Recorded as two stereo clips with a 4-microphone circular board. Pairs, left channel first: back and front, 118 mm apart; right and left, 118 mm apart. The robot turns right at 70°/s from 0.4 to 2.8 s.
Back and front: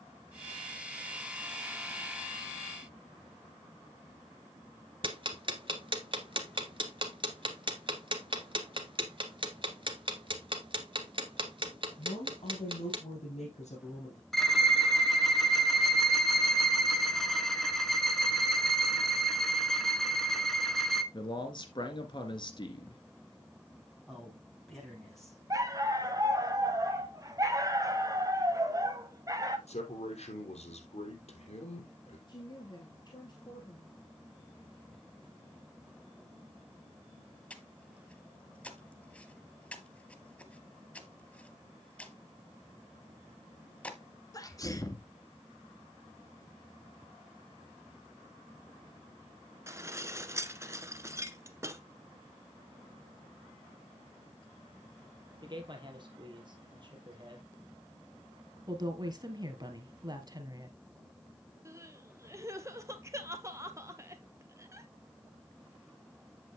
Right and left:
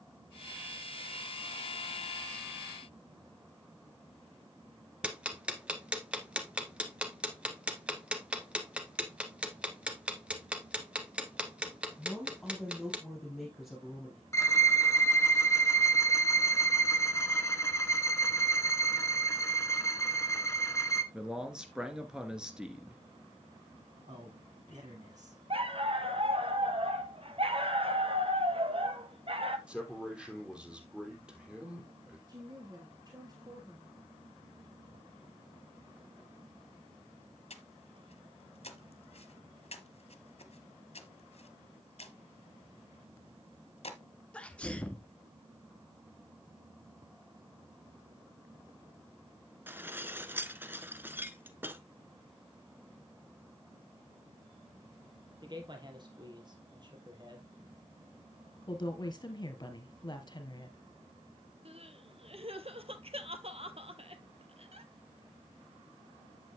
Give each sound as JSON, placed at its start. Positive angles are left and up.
{"t": 5.0, "sound": "ticking", "azimuth_deg": 15, "distance_m": 1.4}
{"t": 12.0, "sound": "a woman speaking", "azimuth_deg": 180, "distance_m": 4.0}
{"t": 14.3, "sound": "a violin", "azimuth_deg": -95, "distance_m": 0.9}
{"t": 21.1, "sound": "a man speaking", "azimuth_deg": 170, "distance_m": 1.7}
{"t": 24.1, "sound": "a man speaking", "azimuth_deg": 95, "distance_m": 6.5}
{"t": 25.5, "sound": "a dog barking", "azimuth_deg": 55, "distance_m": 0.9}
{"t": 29.7, "sound": "a man speaking", "azimuth_deg": 170, "distance_m": 3.5}
{"t": 32.3, "sound": "a woman speaking", "azimuth_deg": 140, "distance_m": 1.9}
{"t": 37.5, "sound": "breathing", "azimuth_deg": -100, "distance_m": 1.2}
{"t": 44.3, "sound": "a sneeze", "azimuth_deg": -165, "distance_m": 1.3}
{"t": 49.7, "sound": "dishes clattering", "azimuth_deg": 35, "distance_m": 0.9}
{"t": 55.4, "sound": "a man speaking", "azimuth_deg": 45, "distance_m": 2.5}
{"t": 58.7, "sound": "a woman speaking", "azimuth_deg": -45, "distance_m": 2.0}
{"t": 61.6, "sound": "crying", "azimuth_deg": 65, "distance_m": 0.9}